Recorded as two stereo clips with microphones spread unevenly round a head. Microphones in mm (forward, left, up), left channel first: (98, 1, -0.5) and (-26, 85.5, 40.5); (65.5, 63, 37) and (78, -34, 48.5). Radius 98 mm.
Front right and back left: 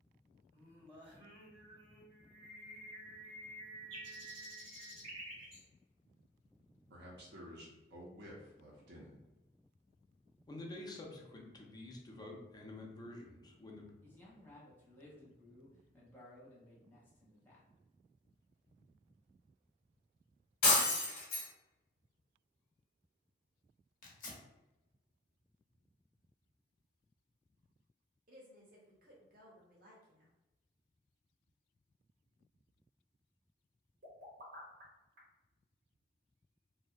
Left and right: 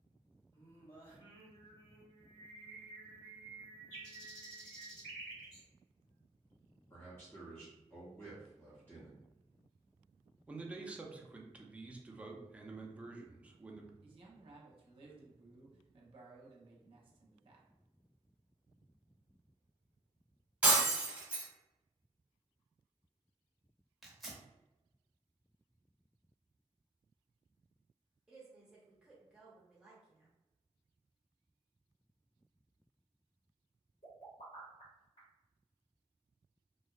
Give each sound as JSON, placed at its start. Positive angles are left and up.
{"t": 0.5, "sound": "singing", "azimuth_deg": 80, "distance_m": 1.7}
{"t": 3.9, "sound": "a bird", "azimuth_deg": 155, "distance_m": 1.3}
{"t": 6.9, "sound": "a man speaking", "azimuth_deg": 160, "distance_m": 0.6}
{"t": 10.5, "sound": "a man speaking", "azimuth_deg": 0, "distance_m": 0.6}
{"t": 14.0, "sound": "a man speaking", "azimuth_deg": -95, "distance_m": 0.6}
{"t": 20.6, "sound": "breaking glass", "azimuth_deg": -15, "distance_m": 1.2}
{"t": 24.0, "sound": "tearing paper", "azimuth_deg": 0, "distance_m": 0.9}
{"t": 28.3, "sound": "a woman speaking", "azimuth_deg": -165, "distance_m": 0.6}
{"t": 34.0, "sound": "a pop", "azimuth_deg": 135, "distance_m": 0.9}